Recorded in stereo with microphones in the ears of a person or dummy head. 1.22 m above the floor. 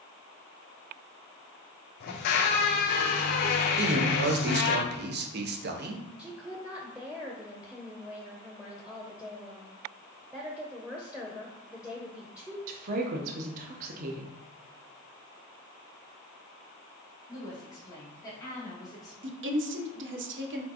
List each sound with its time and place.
2.0 s a squeak: 55° left (ahead or behind), 0.7 m
3.8 s a man speaking: 55° right (ahead or behind), 0.7 m
6.2 s a woman speaking: 5° right (ahead or behind), 0.6 m
12.7 s a woman speaking: 50° right (ahead or behind), 0.6 m
17.3 s a woman speaking: 20° left (ahead or behind), 1.9 m
19.2 s a woman speaking: 60° right (ahead or behind), 0.8 m